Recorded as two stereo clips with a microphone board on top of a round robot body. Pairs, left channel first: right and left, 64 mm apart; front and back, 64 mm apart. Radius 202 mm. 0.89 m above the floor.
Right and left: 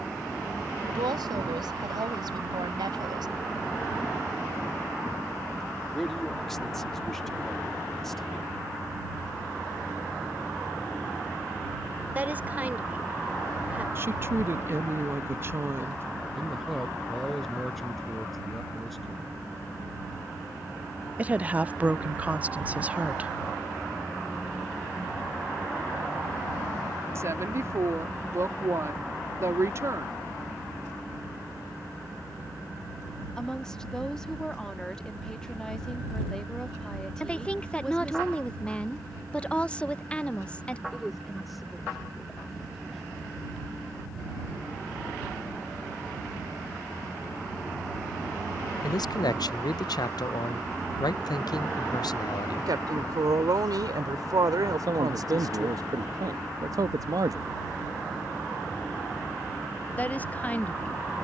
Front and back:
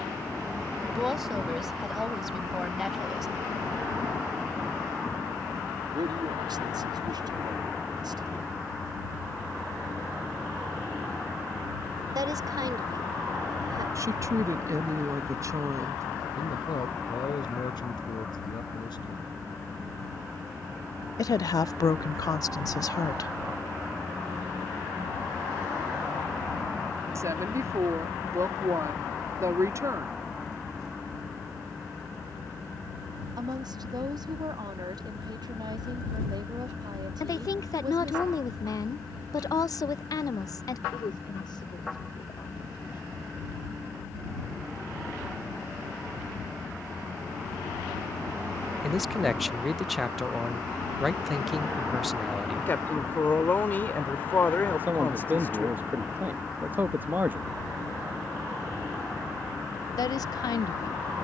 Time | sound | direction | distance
0.9 | a woman speaking | 95° left | ?
5.9 | a man speaking | 175° right | ?
12.2 | a woman speaking | 155° left | ?
13.9 | a woman speaking | 140° left | ?
16.4 | a man speaking | 5° right | ?
21.2 | a woman speaking | 20° left | ?
27.1 | a woman speaking | 135° left | ?
33.4 | a woman speaking | 170° right | ?
37.2 | a woman speaking | 20° right | ?
40.9 | a woman speaking | straight ahead | ?
48.8 | a man speaking | 90° right | ?
52.7 | a woman speaking | 65° left | ?
54.7 | a man speaking | 115° left | ?
60.0 | a woman speaking | 25° right | ?